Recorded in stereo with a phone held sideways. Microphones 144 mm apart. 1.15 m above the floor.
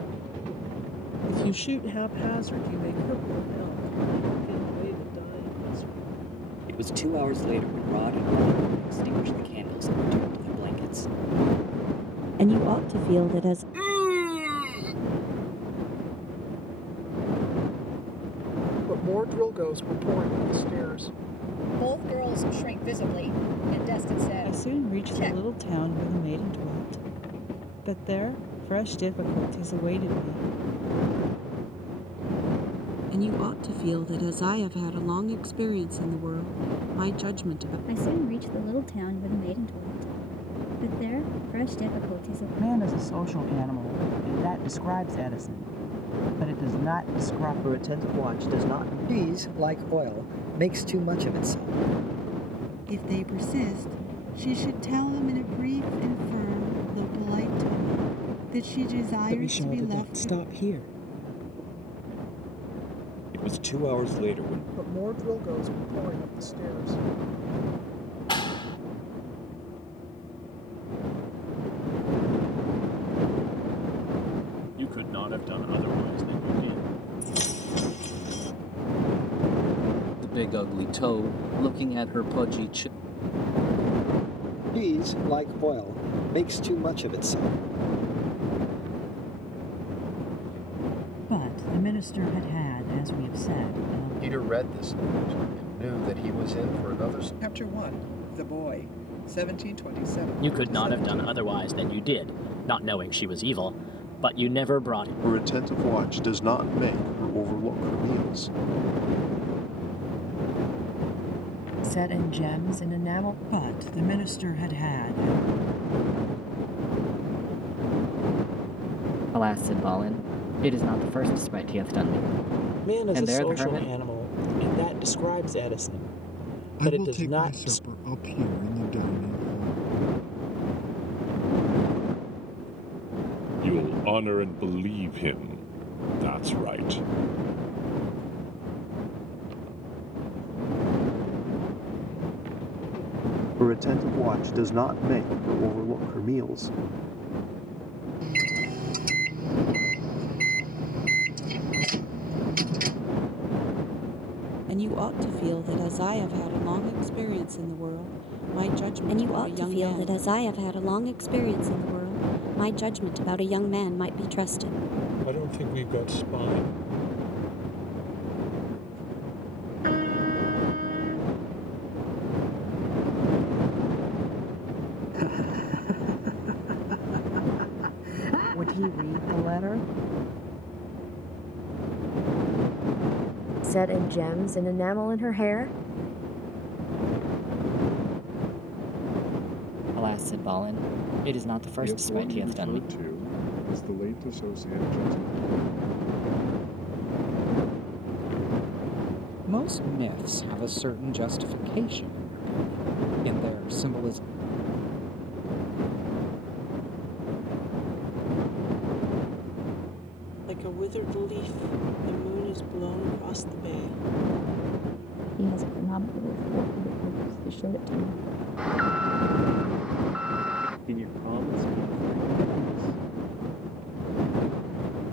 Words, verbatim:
If you shoot haphazard, you may cripple an elk, getting away with dying miserably. It was two hours later when Rod and Robin extinguished the candles and returned to their blankets. And you ought to feel it as... But more drill goes were pouring up the stairs. Both girls shrank visibly, and Destin said, I soon reached Check. the little town where the maiden dwelt. But there, fresh difficulties awaited me. And you ought to feel that as I have had a long experience in the world, my judgment about... I soon reached the little town where the maiden dwelt. But there, fresh difficulties awaited me. Man is a social animal, and that describes Edison. But it does not describe... Her attentive watch does not... Cheese, like oil, makes too much of itself. If they persist, she should tell them in a brief and firm, though polite tone, that she desires to be left... Stop here. It was two hours later when... But more drill goes were pouring up the stairs. You could not have done otherwise than you did. The big ugly toad, looking at her pudgy chin. Cheese, like oil, makes too much of itself. But the minister had had, as we have said... Um, Peter read this note and knew that he was in for another... Chapter one, The Boy, seventeen twenty-seven. You could not have done otherwise than you did, not knowing she was evil, but you never brought it. Her attentive watch does not make her overlook her meals. Set in gems and enamel, but the minister had had... Alas, said Balin, it is not the first despite he hath done me. Man is and a social the animal, and that describes Edison. But I will it does take not my supper up here in the dining hall. You will honor and believe him. That's right. Her attentive watch does not make her overlook her meals. And you ought to feel that as I have had a long experience in the world, my judgment And you ought to feel man. that as I have had a long experience in the world, my judgment about a young man might be trusted. I don't think we've got spine. Would he read the letter? Set in gems and enamel in her hair? Alas, said Balin, it is not the first despite he hath done me. To is the late associate gentleman. Most myths have a certain justification in their symbolism. Like a withered leaf, the moon is blown across the bay. He has a chronometer with to show it to me. Can you promise me?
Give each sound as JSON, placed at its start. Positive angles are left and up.
{"t": 1.3, "sound": "a woman speaking", "side_deg": 20}
{"t": 6.7, "sound": "a man speaking", "side_deg": -75}
{"t": 12.4, "sound": "a woman speaking", "side_deg": -50}
{"t": 13.7, "sound": "a scream", "side_deg": -10}
{"t": 18.9, "sound": "a woman speaking", "side_deg": -10}
{"t": 21.8, "sound": "a woman speaking", "side_deg": 65}
{"t": 24.4, "sound": "a woman speaking", "side_deg": 45}
{"t": 33.1, "sound": "a woman speaking", "side_deg": -35}
{"t": 37.9, "sound": "a woman speaking", "side_deg": 75}
{"t": 42.6, "sound": "a woman speaking", "side_deg": 0}
{"t": 47.6, "sound": "a man speaking", "side_deg": -35}
{"t": 49.1, "sound": "a man speaking", "side_deg": -75}
{"t": 52.9, "sound": "a woman speaking", "side_deg": -75}
{"t": 59.3, "sound": "a woman speaking", "side_deg": 55}
{"t": 63.3, "sound": "a man speaking", "side_deg": 50}
{"t": 64.8, "sound": "a woman speaking", "side_deg": -25}
{"t": 68.3, "sound": "a clap", "side_deg": 35}
{"t": 74.8, "sound": "a man speaking", "side_deg": -35}
{"t": 77.2, "sound": "keys jangling", "side_deg": 55}
{"t": 80.2, "sound": "a man speaking", "side_deg": 30}
{"t": 84.8, "sound": "a man speaking", "side_deg": 50}
{"t": 91.2, "sound": "a woman speaking", "side_deg": 65}
{"t": 94.2, "sound": "a man speaking", "side_deg": -5}
{"t": 97.4, "sound": "a woman speaking", "side_deg": 80}
{"t": 100.4, "sound": "a man speaking", "side_deg": 30}
{"t": 105.2, "sound": "a man speaking", "side_deg": 40}
{"t": 111.8, "sound": "a woman speaking", "side_deg": 60}
{"t": 113.4, "sound": "a woman speaking", "side_deg": 75}
{"t": 119.3, "sound": "a man speaking", "side_deg": -10}
{"t": 122.8, "sound": "a woman speaking", "side_deg": 55}
{"t": 126.8, "sound": "a man speaking", "side_deg": 65}
{"t": 133.6, "sound": "a man speaking", "side_deg": -50}
{"t": 143.6, "sound": "a man speaking", "side_deg": -25}
{"t": 148.2, "sound": "a microwave", "side_deg": -75}
{"t": 154.7, "sound": "a woman speaking", "side_deg": -40}
{"t": 159.1, "sound": "a woman speaking", "side_deg": 45}
{"t": 165.2, "sound": "a man speaking", "side_deg": 60}
{"t": 169.8, "sound": "a trumpet", "side_deg": -75}
{"t": 175.1, "sound": "laughter", "side_deg": -85}
{"t": 178.5, "sound": "a woman speaking", "side_deg": -20}
{"t": 183.6, "sound": "a woman speaking", "side_deg": 15}
{"t": 190.0, "sound": "a man speaking", "side_deg": -50}
{"t": 191.8, "sound": "a man speaking", "side_deg": 65}
{"t": 199.5, "sound": "a man speaking", "side_deg": -35}
{"t": 210.5, "sound": "a woman speaking", "side_deg": 45}
{"t": 215.4, "sound": "a woman speaking", "side_deg": 40}
{"t": 218.6, "sound": "an alarm", "side_deg": -10}
{"t": 220.9, "sound": "a man speaking", "side_deg": -75}